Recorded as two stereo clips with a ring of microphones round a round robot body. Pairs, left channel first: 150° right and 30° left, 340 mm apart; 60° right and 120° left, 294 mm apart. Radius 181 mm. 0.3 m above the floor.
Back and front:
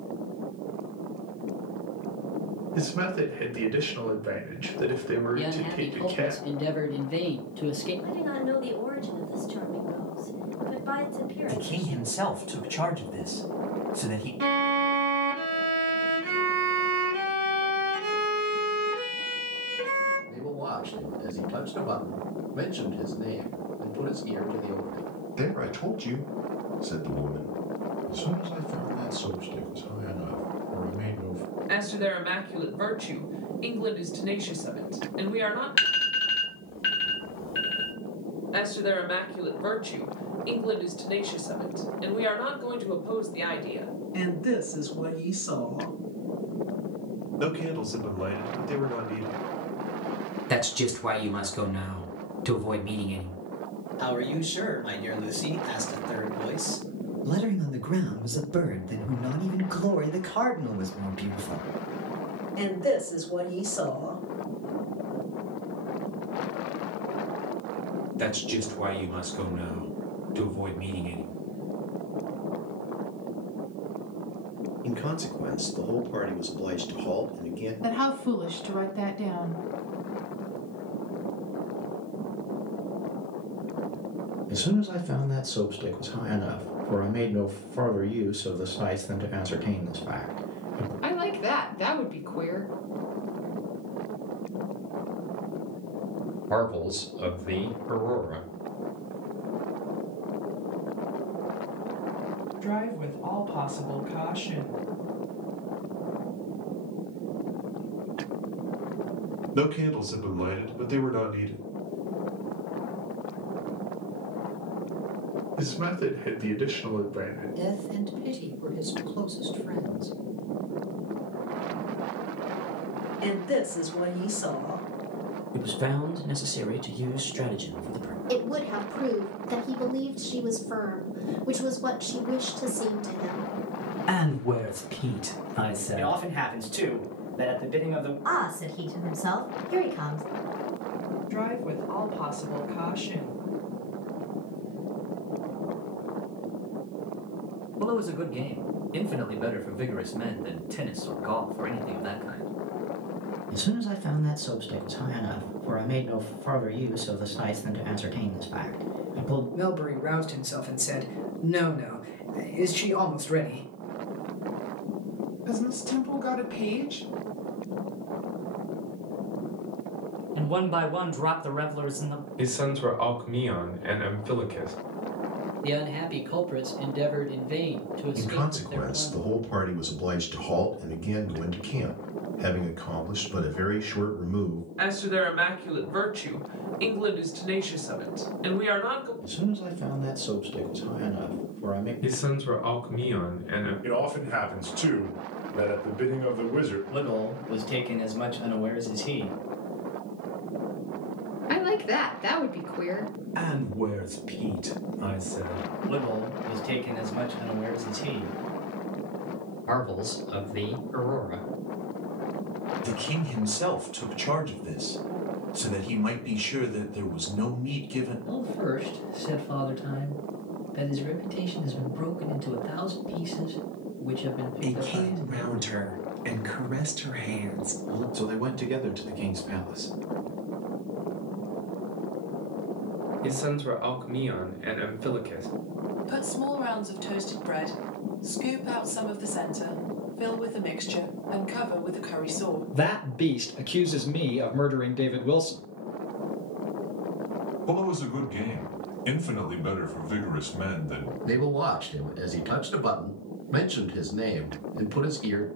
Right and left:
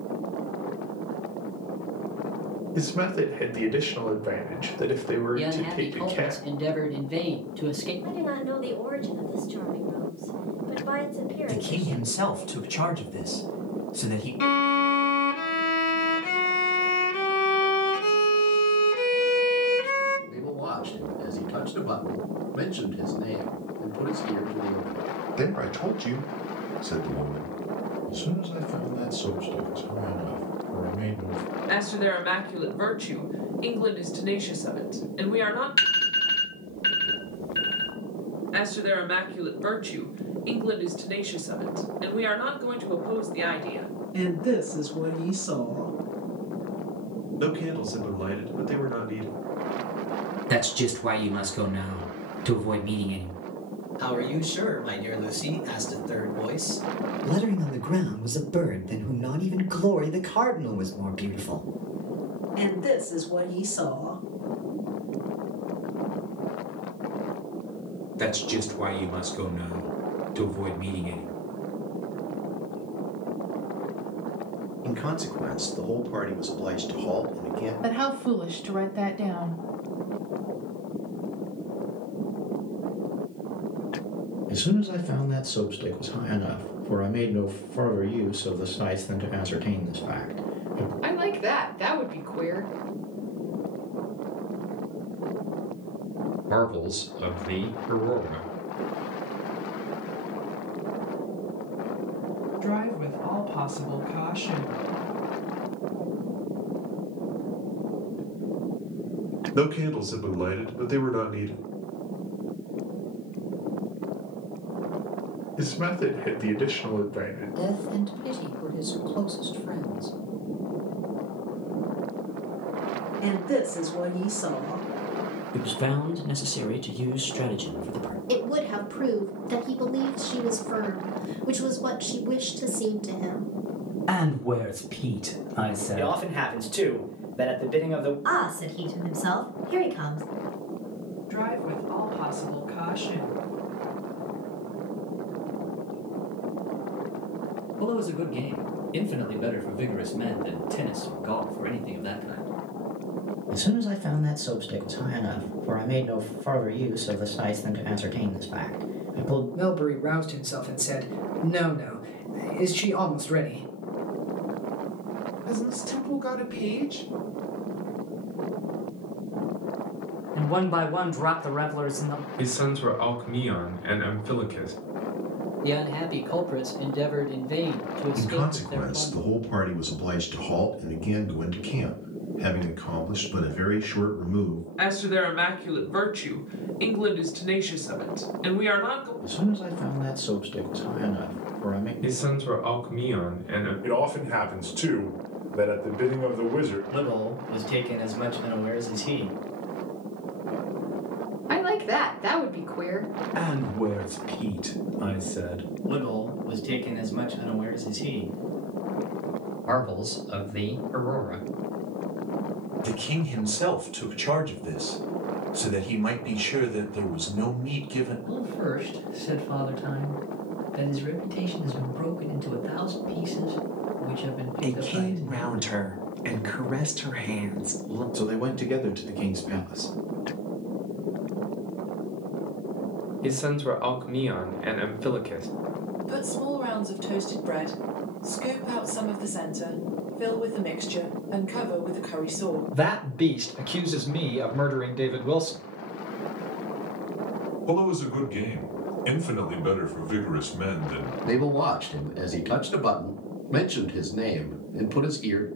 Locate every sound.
2.8 s a man speaking: 50° left, 1.2 m
5.3 s a man speaking: 155° right, 1.0 m
8.0 s a woman speaking: 125° right, 1.7 m
11.5 s a man speaking: 70° right, 1.9 m
14.4 s a violin: 30° right, 0.7 m
20.3 s a man speaking: 50° right, 1.2 m
25.4 s a man speaking: 35° left, 1.4 m
28.1 s a man speaking: 5° right, 1.8 m
31.7 s a woman speaking: 25° right, 1.4 m
35.8 s an alarm: 130° right, 1.4 m
38.5 s a woman speaking: 140° left, 1.1 m
44.1 s a woman speaking: 160° right, 1.4 m
47.4 s a man speaking: 120° left, 1.5 m
50.5 s a man speaking: 120° left, 1.5 m
54.0 s a man speaking: 95° right, 1.3 m
57.2 s a man speaking: 70° left, 1.1 m
62.6 s a woman speaking: 70° right, 1.7 m
68.2 s a man speaking: 60° left, 1.3 m
74.8 s a man speaking: 155° right, 0.9 m
77.8 s a woman speaking: 35° left, 1.4 m
84.5 s a man speaking: 40° right, 1.0 m
91.0 s a woman speaking: 160° left, 1.0 m
96.5 s a man speaking: 110° left, 1.4 m
102.6 s a woman speaking: 70° right, 2 m
109.5 s a man speaking: 60° left, 1.6 m
115.6 s a man speaking: 10° right, 1.1 m
117.6 s a woman speaking: 5° left, 1.2 m
123.2 s a woman speaking: 135° right, 1.1 m
125.5 s a man speaking: 30° right, 0.9 m
128.3 s a woman speaking: 100° left, 1.0 m
134.1 s a man speaking: 135° right, 1.7 m
136.0 s a man speaking: 30° left, 1.7 m
138.2 s a woman speaking: 105° left, 1.7 m
141.3 s a woman speaking: 75° right, 1.8 m
147.8 s a man speaking: 50° right, 0.9 m
153.5 s a man speaking: 45° left, 1.6 m
159.6 s a man speaking: 125° right, 1.1 m
165.5 s a woman speaking: 130° right, 1.3 m
170.3 s a man speaking: 5° right, 0.9 m
172.4 s a man speaking: 55° right, 1.7 m
175.6 s a man speaking: 5° left, 0.9 m
178.2 s a man speaking: 75° right, 2 m
184.8 s a woman speaking: 20° left, 1.7 m
189.2 s a man speaking: 15° left, 1.1 m
192.0 s a man speaking: 145° right, 1.8 m
193.8 s a man speaking: 50° left, 1.5 m
196.9 s a man speaking: 80° right, 1.5 m
201.5 s a woman speaking: 170° right, 1.0 m
203.3 s a man speaking: 20° left, 1.1 m
205.9 s a man speaking: 55° right, 2.0 m
209.7 s a man speaking: 145° right, 1.6 m
212.8 s a man speaking: 75° left, 1.5 m
218.2 s a man speaking: 90° right, 1.8 m
224.6 s a woman speaking: 35° left, 1.0 m
228.1 s a man speaking: 20° left, 1.0 m
233.2 s a man speaking: 35° left, 1.0 m
236.1 s a woman speaking: 140° right, 1.2 m
242.7 s a man speaking: 160° right, 0.9 m
247.7 s a man speaking: 80° right, 1.6 m
251.2 s a man speaking: 10° right, 1.5 m